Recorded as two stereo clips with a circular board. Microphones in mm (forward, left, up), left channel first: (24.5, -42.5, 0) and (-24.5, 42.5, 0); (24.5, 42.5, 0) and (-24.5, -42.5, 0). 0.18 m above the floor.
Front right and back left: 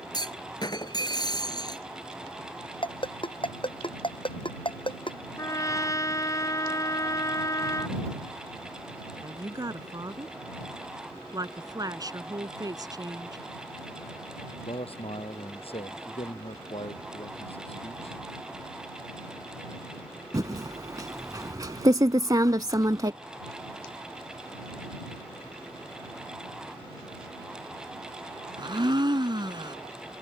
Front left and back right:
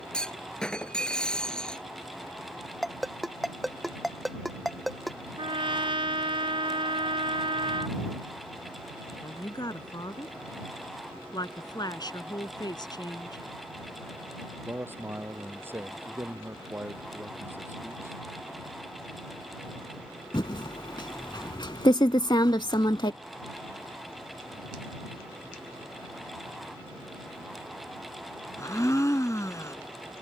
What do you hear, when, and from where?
0.1 s a clunk: 20° right
2.8 s a ringtone: 30° right
5.4 s a trumpet: 110° right
9.2 s a woman speaking: 85° left
14.7 s a man speaking: 50° right
20.3 s typing on a keyboard: 80° left
28.6 s a blender: 110° left